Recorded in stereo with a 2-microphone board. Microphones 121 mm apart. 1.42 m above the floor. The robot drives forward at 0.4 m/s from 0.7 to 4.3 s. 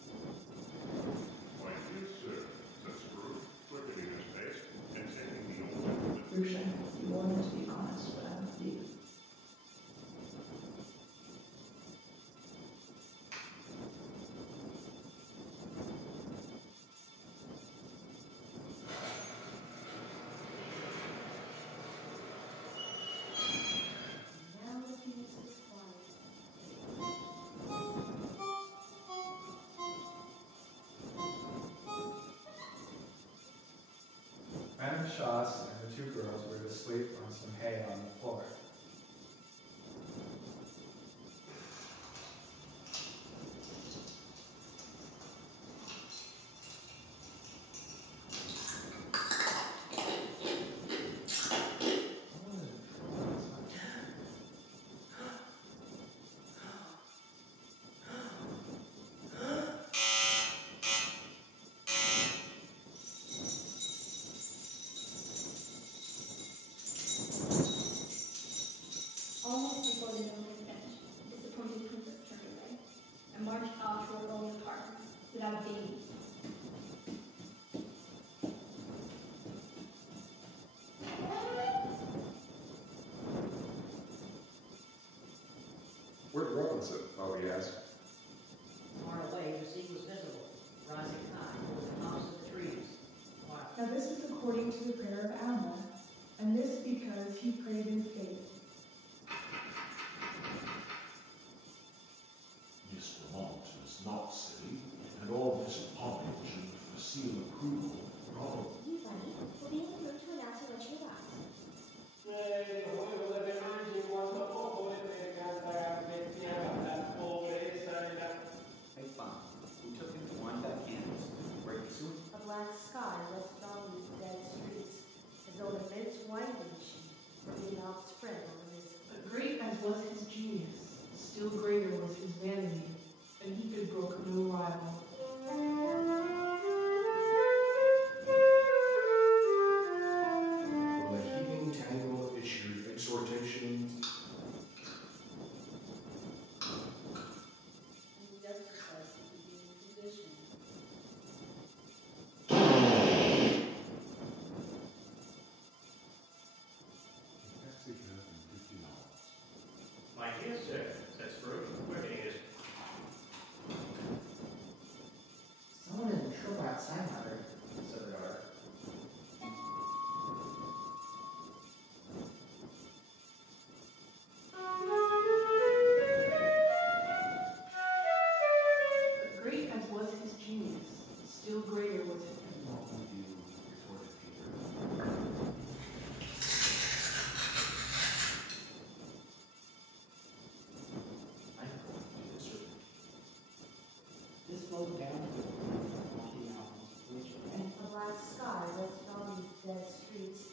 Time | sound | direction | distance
1.6 | a man speaking | 20° right (ahead or behind) | 1.4 m
6.3 | a woman speaking | 5° right (ahead or behind) | 0.9 m
13.3 | a finger snap | 65° right (ahead or behind) | 1.2 m
18.8 | a squeak | 30° left (ahead or behind) | 0.7 m
24.3 | a woman speaking | 20° left (ahead or behind) | 1.0 m
27.0 | a ringtone | 10° right (ahead or behind) | 0.6 m
32.5 | a giggle | 15° left (ahead or behind) | 0.6 m
34.8 | a man speaking | 60° right (ahead or behind) | 1.4 m
41.5 | keys jangling | 25° left (ahead or behind) | 0.7 m
48.3 | chewing | 50° right (ahead or behind) | 0.6 m
52.2 | a man speaking | 55° right (ahead or behind) | 1.9 m
53.7 | a gasp | centre (ahead or behind) | 1.9 m
59.9 | a doorbell | 5° left (ahead or behind) | 0.7 m
63.0 | keys jangling | 75° right (ahead or behind) | 1.7 m
69.4 | a woman speaking | 75° right (ahead or behind) | 1.9 m
76.1 | footsteps | 30° left (ahead or behind) | 1.6 m
81.0 | a squeak | 30° right (ahead or behind) | 0.9 m
86.3 | a man speaking | 30° left (ahead or behind) | 0.6 m
89.0 | a man speaking | 55° right (ahead or behind) | 1.7 m
93.8 | a woman speaking | 70° right (ahead or behind) | 0.9 m
99.3 | ticking | 40° right (ahead or behind) | 1.5 m
102.8 | a man speaking | 50° right (ahead or behind) | 1.4 m
108.8 | a woman speaking | 60° left (ahead or behind) | 0.5 m
112.2 | laughter | 40° left (ahead or behind) | 1.3 m
119.0 | a man speaking | 15° left (ahead or behind) | 0.6 m
122.3 | a woman speaking | 15° right (ahead or behind) | 0.7 m
129.1 | a woman speaking | 65° right (ahead or behind) | 1.9 m
135.1 | a flute | 65° right (ahead or behind) | 1.3 m
141.0 | a man speaking | 75° right (ahead or behind) | 1.4 m
144.0 | chewing | 25° left (ahead or behind) | 1.0 m
148.2 | a woman speaking | 10° left (ahead or behind) | 1.0 m
152.5 | a drill | 70° right (ahead or behind) | 1.4 m
157.4 | a man speaking | 80° right | 2.0 m
160.1 | a man speaking | 75° right (ahead or behind) | 1.7 m
162.5 | crushing | 50° right (ahead or behind) | 1.8 m
165.7 | a man speaking | 75° right (ahead or behind) | 1.2 m
169.4 | a guitar | 20° right (ahead or behind) | 1.9 m
174.5 | a flute | 35° right (ahead or behind) | 1.0 m
179.2 | a woman speaking | 85° right | 1.4 m
182.4 | a man speaking | 25° right (ahead or behind) | 1.8 m
185.0 | tearing paper | 40° right (ahead or behind) | 1.1 m
188.5 | a dropped coin | 20° right (ahead or behind) | 1.3 m
191.6 | a man speaking | 60° right (ahead or behind) | 1.1 m
194.5 | a man speaking | 70° right (ahead or behind) | 0.9 m
197.8 | a woman speaking | 40° right (ahead or behind) | 1.7 m